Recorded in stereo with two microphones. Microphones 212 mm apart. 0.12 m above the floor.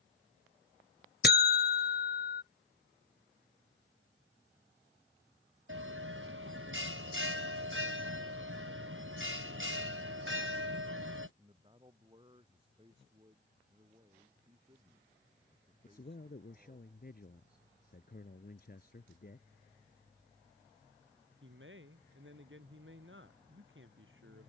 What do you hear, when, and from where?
1.2 s a buzzer: 50° left (ahead or behind)
5.7 s a bell: 65° right (ahead or behind)
11.4 s a man speaking: 25° right (ahead or behind)
15.8 s a man speaking: 45° left (ahead or behind)
21.4 s a man speaking: 65° right (ahead or behind)